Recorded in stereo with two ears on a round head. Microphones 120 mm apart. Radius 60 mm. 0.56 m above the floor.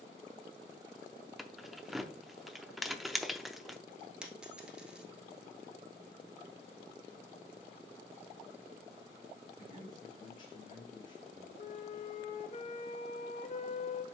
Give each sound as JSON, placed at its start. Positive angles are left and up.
{"t": 1.4, "sound": "keys jangling", "side_deg": 0, "distance_m": 0.6}
{"t": 4.2, "sound": "a dropped coin", "side_deg": -5, "distance_m": 1.2}
{"t": 9.6, "sound": "a man speaking", "side_deg": 35, "distance_m": 3.0}
{"t": 11.6, "sound": "a flute", "side_deg": 45, "distance_m": 0.8}